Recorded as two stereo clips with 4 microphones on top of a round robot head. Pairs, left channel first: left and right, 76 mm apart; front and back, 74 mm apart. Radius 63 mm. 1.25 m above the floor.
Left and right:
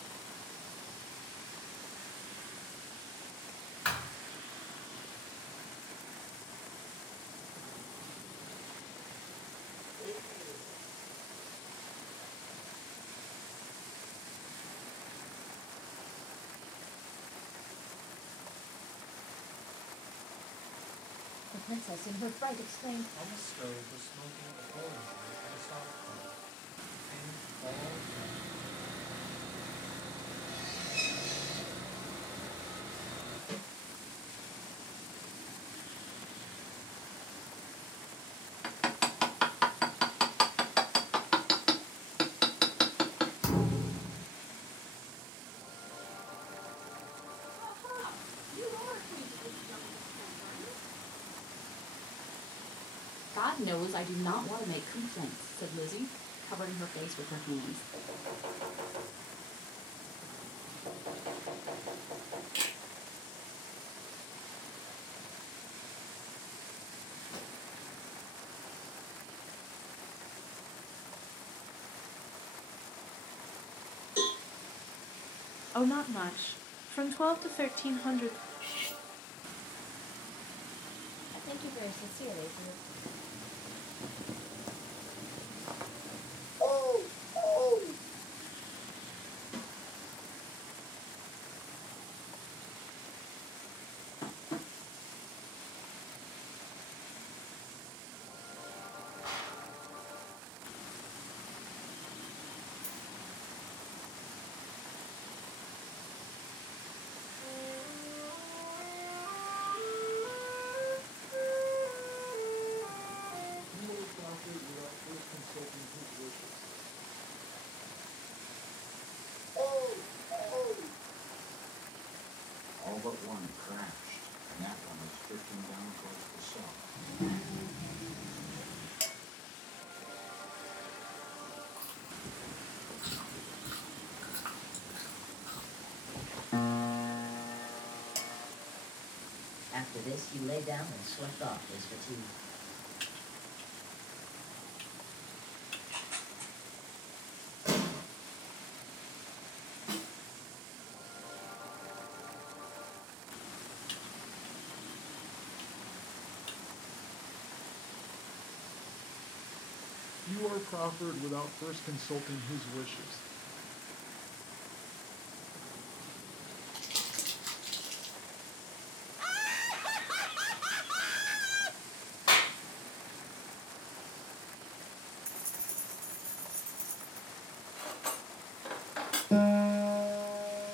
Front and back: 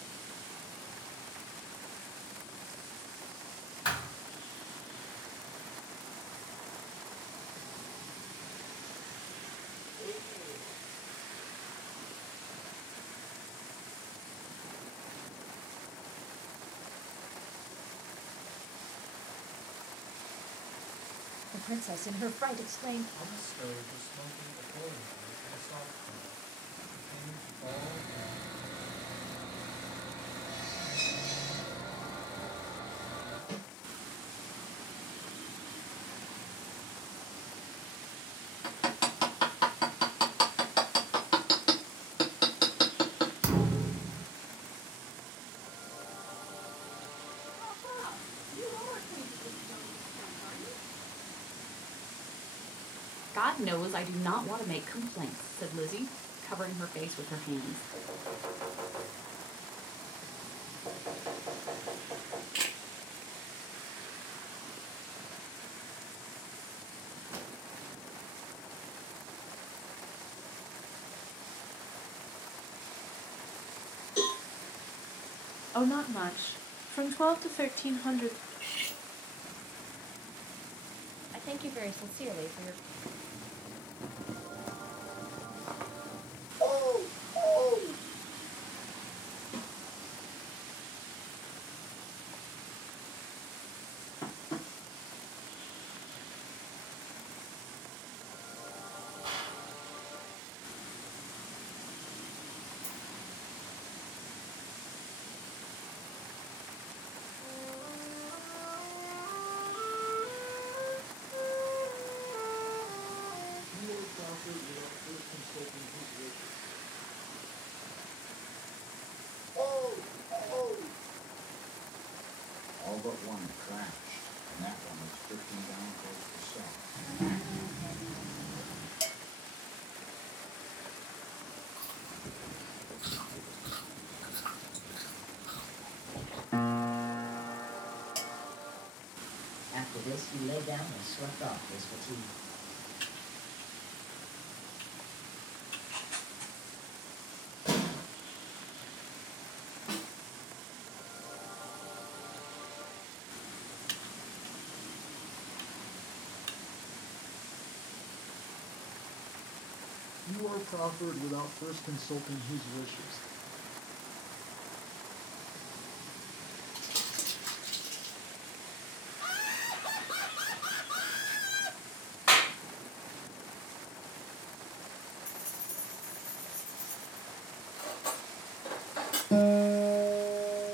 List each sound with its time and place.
3.9 s a thud: 15° left, 2 m
10.0 s a blender: straight ahead, 1.9 m
21.5 s a woman speaking: 140° left, 0.5 m
23.1 s a man speaking: straight ahead, 1.8 m
27.6 s sawing: 45° right, 1.3 m
33.5 s a snare drum: 5° left, 1.8 m
38.6 s hammering: 10° left, 1.0 m
43.4 s a thud: 135° left, 0.6 m
47.6 s a woman speaking: 50° right, 1.5 m
53.3 s a woman speaking: 70° left, 0.8 m
57.9 s knocking: 105° right, 1.0 m
62.5 s a camera shutter: 90° right, 0.8 m
67.3 s a pop: 135° left, 0.6 m
74.2 s a cowbell: 40° right, 1.4 m
75.7 s a woman speaking: 40° left, 0.6 m
78.5 s cutlery clinking: 65° left, 1.4 m
81.3 s a woman speaking: 110° left, 0.7 m
82.9 s boiling: 120° right, 0.6 m
86.6 s a bird: 35° left, 0.8 m
89.5 s a snare drum: straight ahead, 2.0 m
94.2 s tapping: 45° left, 0.9 m
99.2 s a gunshot: 160° right, 1.1 m
102.8 s a dropped coin: 15° left, 0.5 m
107.4 s a flute: 60° right, 1.3 m
113.7 s a man speaking: 115° right, 0.8 m
119.5 s a bird: 45° left, 1.7 m
122.8 s a man speaking: 50° right, 1.4 m
127.0 s a child speaking: 95° left, 0.7 m
129.0 s dishes clattering: 20° left, 1.2 m
131.8 s chewing: 40° right, 1.4 m
136.5 s a piano: 50° left, 0.6 m
138.2 s dishes clattering: 40° right, 1.5 m
139.7 s a man speaking: 20° left, 1.7 m
143.0 s typing on a keyboard: 5° left, 2.0 m
145.7 s tearing paper: 35° right, 1.8 m
147.7 s an explosion: 40° right, 1.4 m
149.9 s a snare drum: 55° right, 1.9 m
153.9 s typing on a keyboard: 135° left, 0.5 m
160.3 s a man speaking: 15° left, 0.6 m
166.7 s crumpling: 20° right, 0.9 m
169.2 s laughter: 10° right, 0.8 m
172.3 s a clap: 60° left, 1.4 m
175.2 s keys jangling: 30° right, 0.7 m
177.8 s cutlery clinking: 10° left, 1.2 m
179.3 s a guitar: 15° left, 1.0 m